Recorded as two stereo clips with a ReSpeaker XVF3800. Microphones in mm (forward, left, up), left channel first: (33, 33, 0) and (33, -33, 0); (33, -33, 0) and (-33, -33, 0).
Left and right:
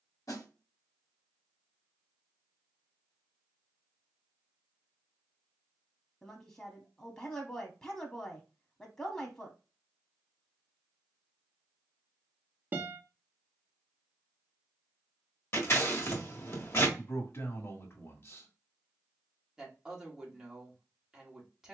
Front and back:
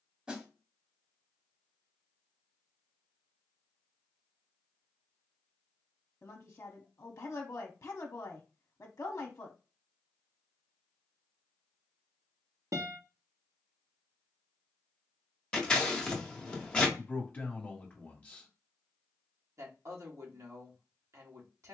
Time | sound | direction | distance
0.3 | a snare drum | 105° left | 1.6 m
6.2 | a woman speaking | 25° left | 0.8 m
12.7 | a guitar | 145° right | 1.0 m
15.5 | scissors | 70° left | 1.4 m
17.0 | a man speaking | 70° left | 1.7 m
19.6 | a woman speaking | 170° right | 1.7 m